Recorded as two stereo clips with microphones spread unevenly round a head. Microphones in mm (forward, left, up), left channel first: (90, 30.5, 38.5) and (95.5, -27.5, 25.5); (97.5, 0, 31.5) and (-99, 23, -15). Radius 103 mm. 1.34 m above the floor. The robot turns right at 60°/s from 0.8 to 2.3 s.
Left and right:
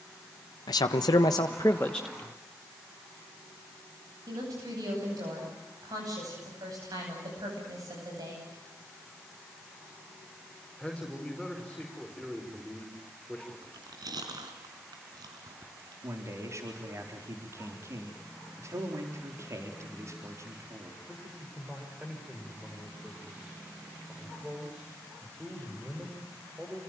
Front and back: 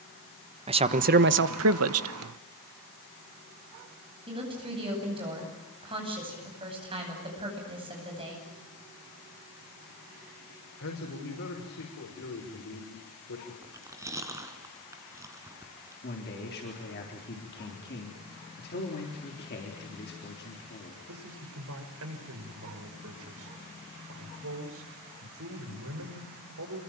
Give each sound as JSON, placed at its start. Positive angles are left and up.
{"t": 0.7, "sound": "a man speaking", "azimuth_deg": 110, "distance_m": 1.2}
{"t": 4.3, "sound": "a woman speaking", "azimuth_deg": -120, "distance_m": 10.0}
{"t": 10.8, "sound": "a man speaking", "azimuth_deg": 5, "distance_m": 6.0}
{"t": 13.6, "sound": "chewing", "azimuth_deg": -105, "distance_m": 2.5}
{"t": 16.0, "sound": "a man speaking", "azimuth_deg": -50, "distance_m": 4.0}
{"t": 21.1, "sound": "a man speaking", "azimuth_deg": -165, "distance_m": 6.0}